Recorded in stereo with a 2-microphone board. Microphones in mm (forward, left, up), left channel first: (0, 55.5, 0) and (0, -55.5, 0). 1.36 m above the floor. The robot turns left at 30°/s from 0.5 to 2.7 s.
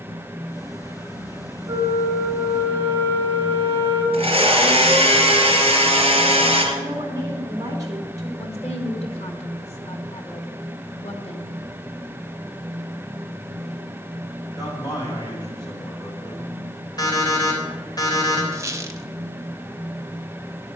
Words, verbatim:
No, I mean, not you. To I'm staying with your contacts. Um, have like one thing. Not mine. I usually set my birthday.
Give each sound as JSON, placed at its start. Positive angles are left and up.
{"t": 1.7, "sound": "a flute", "azimuth_deg": -155, "distance_m": 6.0}
{"t": 4.1, "sound": "a blender", "side_deg": -60, "distance_m": 4.0}
{"t": 6.8, "sound": "a woman speaking", "side_deg": -35, "distance_m": 3.0}
{"t": 8.4, "sound": "a woman speaking", "side_deg": 70, "distance_m": 1.8}
{"t": 14.6, "sound": "a man speaking", "side_deg": 40, "distance_m": 5.0}
{"t": 17.0, "sound": "an alarm clock", "side_deg": 35, "distance_m": 3.5}
{"t": 18.5, "sound": "a squeak", "side_deg": -25, "distance_m": 0.8}